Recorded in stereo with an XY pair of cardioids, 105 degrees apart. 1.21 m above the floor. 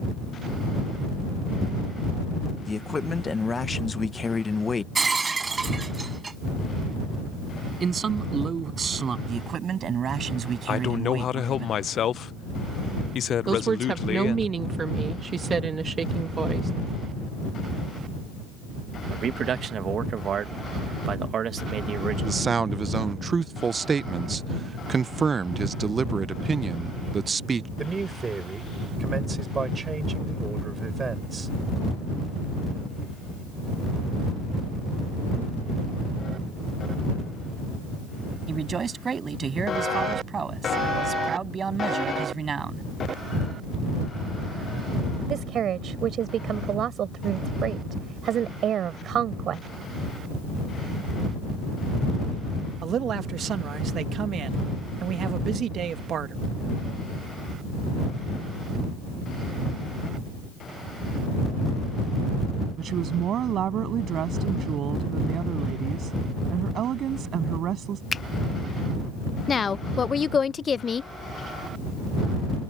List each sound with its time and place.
2.6 s a man speaking: 30° left
5.0 s breaking glass: 25° right
7.8 s a man speaking: 40° right
9.3 s a man speaking: 55° right
10.7 s a man speaking: 60° left
13.5 s a woman speaking: 40° right
19.1 s a man speaking: 55° right
22.2 s a man speaking: 35° right
27.8 s a man speaking: 30° right
38.5 s a man speaking: 40° right
45.3 s a woman speaking: 60° right
52.8 s a man speaking: 60° right
62.8 s a woman speaking: 65° right
68.1 s a finger snap: 35° left
69.5 s a woman speaking: 40° left